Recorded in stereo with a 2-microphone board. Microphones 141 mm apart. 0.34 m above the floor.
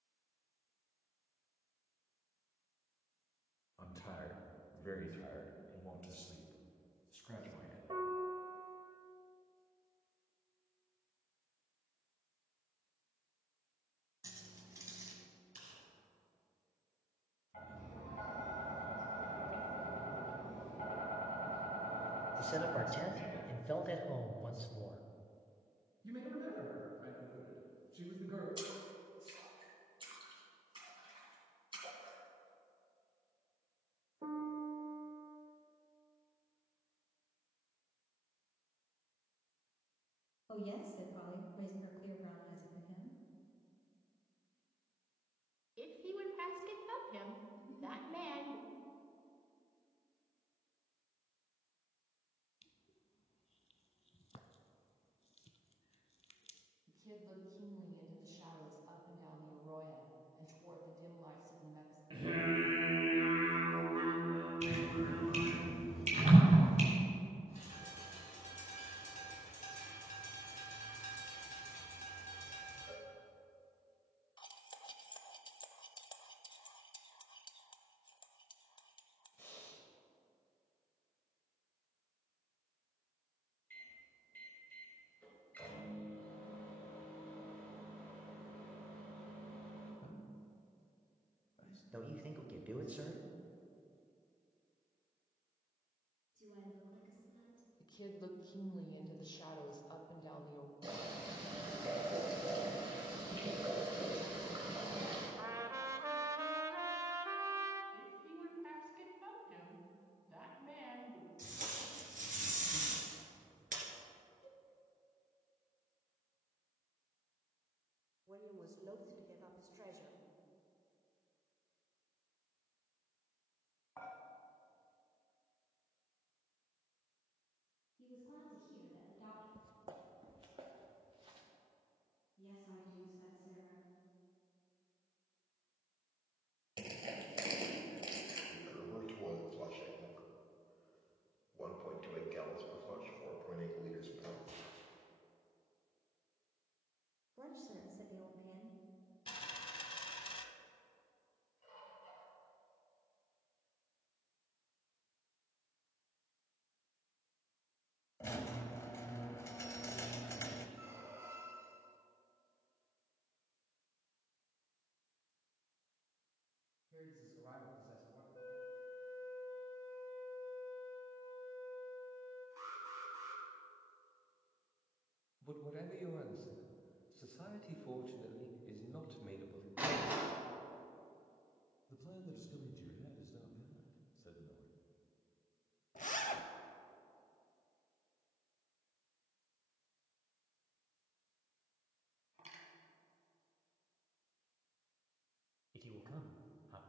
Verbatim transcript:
I'm tired, very tired, and want to sleep. Scratch my head. We set up our tent and felt at home once more. You may remember her, I concluded. She was the girl. "Oh, yes," said Polly, raising her clear brown eyes up at him. If he would ask it of him, that man. The kid looked keenly into the shadows up and down the arroyo and toward the dim lights of the Mexican. Don't you think we could do it, sir? Do I look like a slut? The kid looked keenly into the shadows up and down the arroyo. If he would ask it of him, that man would. William was loath to give up his treasure. He was glad to hear that the doctor... "Yes, I do," said Sarah. The Gerber toilet flushing number. one point two eight gallons per flush, four point eight liters per. "Lunch, sir," said the old man. Here's the survival possessed boy. But whatever your answer, society fortunately is not made up of... The plan that has come into your head is not bad, said the miller. If you will come,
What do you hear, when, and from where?
3.8 s a man speaking: 25° left (ahead or behind), 1.0 m; by 7.8 s 5° left (ahead or behind), 2.5 m
7.9 s a piano: 35° right (ahead or behind), 1.1 m
14.2 s keys jangling: 25° right (ahead or behind), 1.5 m
15.6 s tearing paper: 75° right (ahead or behind), 3 m
17.5 s tapping: 70° left (ahead or behind), 2.5 m
22.4 s a man speaking: 10° left (ahead or behind), 0.9 m
26.0 s a man speaking: 30° right (ahead or behind), 3.5 m
28.6 s a splash: 35° right (ahead or behind), 2.5 m
34.2 s a piano: 40° right (ahead or behind), 2.0 m
40.5 s a woman speaking: 40° left (ahead or behind), 1.1 m
45.8 s a woman speaking: 10° right (ahead or behind), 1.2 m
47.6 s a giggle: 20° left (ahead or behind), 1.0 m
52.6 s crushing: 50° left (ahead or behind), 0.6 m
56.9 s a woman speaking: 25° right (ahead or behind), 2.5 m
62.1 s singing: 35° right (ahead or behind), 1.5 m
64.6 s dripping: 50° right (ahead or behind), 4 m
67.5 s a bird: 65° left (ahead or behind), 2 m
72.9 s a cowbell: 65° right (ahead or behind), 1.3 m
74.4 s cutlery clinking: 35° left (ahead or behind), 0.5 m
79.4 s breathing: 15° left (ahead or behind), 1.2 m
83.7 s a microwave: 15° left (ahead or behind), 3.5 m
90.0 s a man speaking: 50° left (ahead or behind), 1.6 m
91.9 s a man speaking: 10° right (ahead or behind), 1.1 m
96.3 s a woman speaking: 60° right (ahead or behind), 3 m
97.8 s a woman speaking: 30° left (ahead or behind), 1.0 m
100.8 s boiling: 35° right (ahead or behind), 3.5 m
105.4 s a trumpet: 20° right (ahead or behind), 0.6 m
107.9 s a woman speaking: 10° right (ahead or behind), 2.5 m
111.4 s tape being pulled: 70° right (ahead or behind), 2 m
114.4 s a cowbell: 45° left (ahead or behind), 1.0 m
118.3 s a woman speaking: 25° right (ahead or behind), 1.0 m
124.0 s dishes clattering: 20° left (ahead or behind), 1.6 m
128.0 s a woman speaking: 70° left (ahead or behind), 2.5 m
129.6 s footsteps: 35° right (ahead or behind), 0.7 m; by 131.5 s 40° right (ahead or behind), 2 m
132.4 s a woman speaking: 45° left (ahead or behind), 3.5 m
136.8 s crushing: 35° right (ahead or behind), 1.5 m
138.5 s a toilet flushing: 5° left (ahead or behind), 1.6 m
144.5 s a gunshot: 55° right (ahead or behind), 1.1 m
147.4 s a woman speaking: 20° right (ahead or behind), 1.0 m
149.3 s a dropped coin: 40° left (ahead or behind), 0.6 m
151.6 s a bird: 65° left (ahead or behind), 3 m
158.2 s a squeak: 20° left (ahead or behind), 0.7 m
160.8 s a squeak: 20° right (ahead or behind), 0.8 m
166.9 s a man speaking: 30° right (ahead or behind), 2.5 m
168.3 s a flute: 25° left (ahead or behind), 1.0 m
172.6 s an alarm: 25° right (ahead or behind), 2.5 m
175.4 s a man speaking: 10° left (ahead or behind), 1.3 m
179.8 s a door slam: 15° right (ahead or behind), 2 m
181.9 s a man speaking: 20° left (ahead or behind), 1.2 m
185.9 s a zipper: 65° left (ahead or behind), 0.6 m
192.4 s cutlery clinking: 55° right (ahead or behind), 1.5 m
195.7 s a man speaking: 30° right (ahead or behind), 1.0 m